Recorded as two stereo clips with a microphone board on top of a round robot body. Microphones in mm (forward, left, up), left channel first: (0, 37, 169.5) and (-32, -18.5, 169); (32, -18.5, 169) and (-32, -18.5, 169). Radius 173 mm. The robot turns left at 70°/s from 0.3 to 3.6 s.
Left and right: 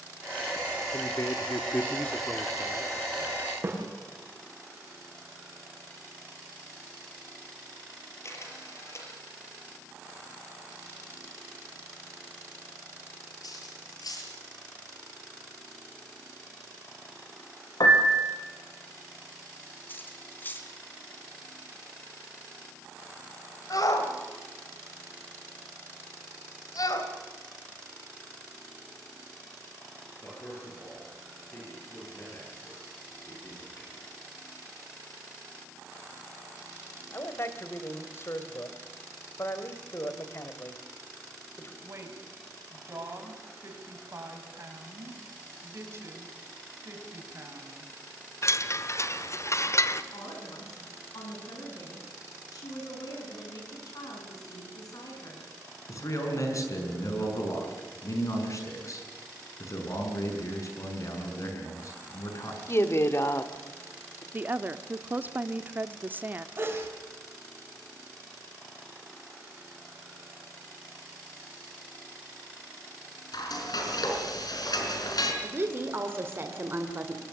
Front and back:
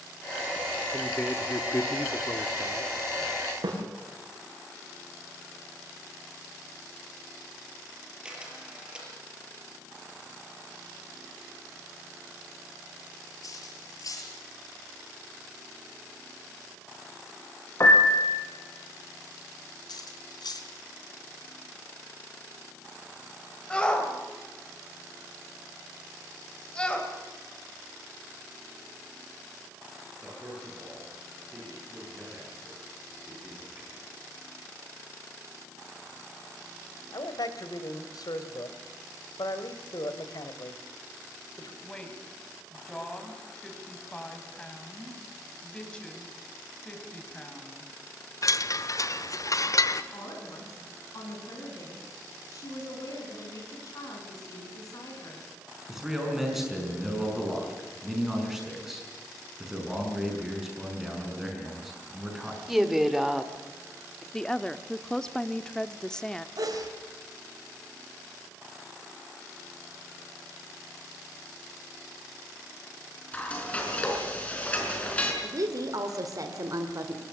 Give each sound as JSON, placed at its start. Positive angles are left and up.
{"t": 0.9, "sound": "a man speaking", "azimuth_deg": 80, "distance_m": 1.4}
{"t": 3.6, "sound": "a snare drum", "azimuth_deg": 180, "distance_m": 8.0}
{"t": 8.2, "sound": "a camera shutter", "azimuth_deg": 100, "distance_m": 6.0}
{"t": 13.4, "sound": "cutlery clinking", "azimuth_deg": 35, "distance_m": 6.5}
{"t": 17.8, "sound": "a piano", "azimuth_deg": 50, "distance_m": 2.5}
{"t": 19.9, "sound": "cutlery clinking", "azimuth_deg": -5, "distance_m": 3.0}
{"t": 23.7, "sound": "a shout", "azimuth_deg": 75, "distance_m": 3.0}
{"t": 30.2, "sound": "a man speaking", "azimuth_deg": 105, "distance_m": 7.5}
{"t": 37.1, "sound": "a man speaking", "azimuth_deg": 10, "distance_m": 2.0}
{"t": 41.8, "sound": "a woman speaking", "azimuth_deg": -75, "distance_m": 4.0}
{"t": 48.4, "sound": "a chime", "azimuth_deg": 20, "distance_m": 1.4}
{"t": 50.1, "sound": "a woman speaking", "azimuth_deg": 35, "distance_m": 6.5}
{"t": 55.9, "sound": "a man speaking", "azimuth_deg": 95, "distance_m": 6.0}
{"t": 62.7, "sound": "a woman speaking", "azimuth_deg": 95, "distance_m": 1.9}
{"t": 64.3, "sound": "a woman speaking", "azimuth_deg": -80, "distance_m": 1.0}
{"t": 66.6, "sound": "a sneeze", "azimuth_deg": -175, "distance_m": 3.0}
{"t": 73.3, "sound": "frying", "azimuth_deg": 70, "distance_m": 4.5}
{"t": 75.4, "sound": "a woman speaking", "azimuth_deg": -170, "distance_m": 2.5}